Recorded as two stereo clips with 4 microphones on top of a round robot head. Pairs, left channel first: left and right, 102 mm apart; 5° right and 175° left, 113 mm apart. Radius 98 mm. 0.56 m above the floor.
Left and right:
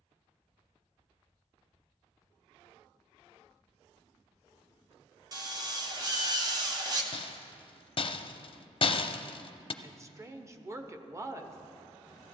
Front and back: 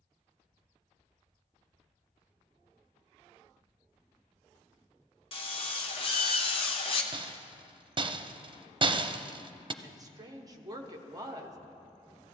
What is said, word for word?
And strange work it was.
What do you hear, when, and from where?
5.3 s a drill: 40° right, 1.0 m
7.1 s a rattle: 125° left, 0.6 m
9.8 s a woman speaking: 140° right, 1.0 m